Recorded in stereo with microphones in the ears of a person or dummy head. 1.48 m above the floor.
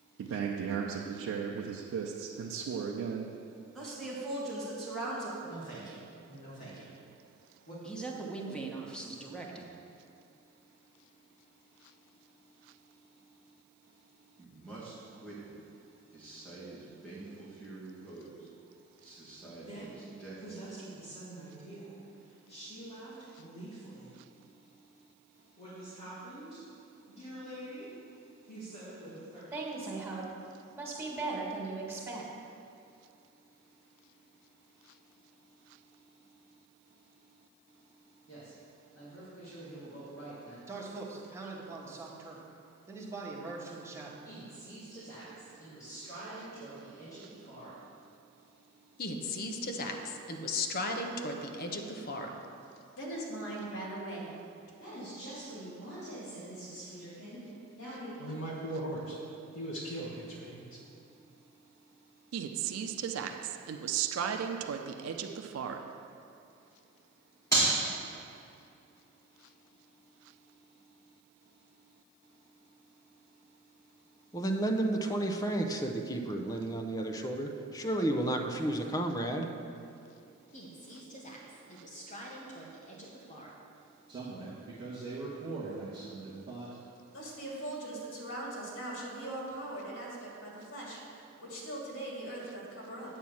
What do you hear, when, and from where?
0.2 s a man speaking: 70° right (ahead or behind), 0.7 m
3.8 s a woman speaking: 10° left (ahead or behind), 2 m
5.4 s a man speaking: 50° left (ahead or behind), 3 m
7.8 s a man speaking: centre (ahead or behind), 1.2 m
14.4 s a man speaking: 10° left (ahead or behind), 2 m
19.6 s a woman speaking: 40° left (ahead or behind), 2 m
25.6 s a woman speaking: 40° left (ahead or behind), 2 m
29.5 s a woman speaking: 20° right (ahead or behind), 1.7 m
38.3 s a man speaking: 55° left (ahead or behind), 3.5 m
40.7 s a man speaking: 20° right (ahead or behind), 1.2 m
44.2 s a woman speaking: 45° left (ahead or behind), 3.5 m
49.0 s a woman speaking: 50° left (ahead or behind), 0.9 m
53.0 s a woman speaking: 75° left (ahead or behind), 2 m
54.8 s a woman speaking: 85° left, 3 m
58.2 s a man speaking: 80° left, 1.4 m
62.3 s a woman speaking: 80° right, 0.8 m
67.5 s a clap: 25° left (ahead or behind), 3 m
74.3 s a man speaking: 20° left (ahead or behind), 0.6 m
80.5 s a woman speaking: 45° left (ahead or behind), 1.2 m
84.1 s a man speaking: 20° right (ahead or behind), 1.3 m
87.1 s a woman speaking: 75° left (ahead or behind), 2.5 m